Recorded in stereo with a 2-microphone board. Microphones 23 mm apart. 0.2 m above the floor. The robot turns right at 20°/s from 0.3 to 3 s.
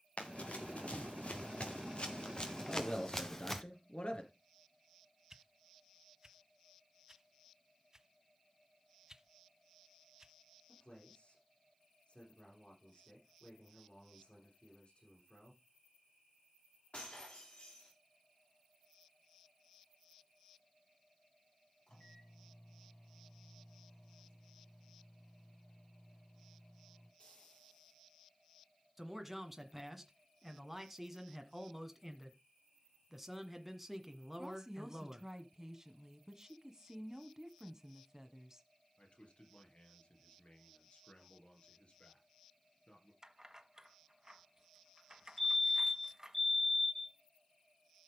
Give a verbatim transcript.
Oh, well, said the doctor. What of it? A place, said the brown walking stick, waving her long and slender feelers to and fro. Some more joms had passed, and the light season had almost ended. The sun had been sinking lower Graciosa and lower. Tried patiently, but she could see no difference in the feathers. I twisted my hands in his mane and scrambled onto his back. Not look-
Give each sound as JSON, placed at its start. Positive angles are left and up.
{"t": 0.2, "sound": "running footsteps", "side_deg": 80, "distance_m": 3.5}
{"t": 2.7, "sound": "a man speaking", "side_deg": 65, "distance_m": 3.0}
{"t": 5.3, "sound": "a whoosh", "side_deg": -30, "distance_m": 1.0}
{"t": 10.7, "sound": "a man speaking", "side_deg": 75, "distance_m": 9.5}
{"t": 16.9, "sound": "breaking glass", "side_deg": 60, "distance_m": 6.0}
{"t": 21.9, "sound": "a microwave", "side_deg": 55, "distance_m": 6.5}
{"t": 27.2, "sound": "frying", "side_deg": 65, "distance_m": 7.0}
{"t": 29.0, "sound": "a man speaking", "side_deg": -10, "distance_m": 1.5}
{"t": 34.4, "sound": "a woman speaking", "side_deg": -25, "distance_m": 1.9}
{"t": 39.0, "sound": "a man speaking", "side_deg": 70, "distance_m": 4.0}
{"t": 43.2, "sound": "keys jangling", "side_deg": -30, "distance_m": 1.2}
{"t": 45.4, "sound": "a fire alarm", "side_deg": 20, "distance_m": 2.5}